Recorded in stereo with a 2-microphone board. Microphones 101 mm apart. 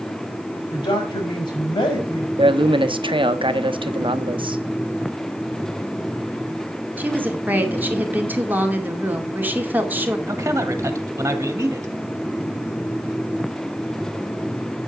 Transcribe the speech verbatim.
The doctor means maybe. Their luminous trail guided us to the Nautilus. She was afraid that she had been too long in the room, where she felt sure. How can I repent when I believe it?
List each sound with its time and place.
0.7 s a woman speaking: 50° left (ahead or behind), 5.5 m
2.4 s a man speaking: 55° right (ahead or behind), 1.0 m
7.0 s a woman speaking: 20° right (ahead or behind), 2 m
10.3 s a man speaking: 25° right (ahead or behind), 1.8 m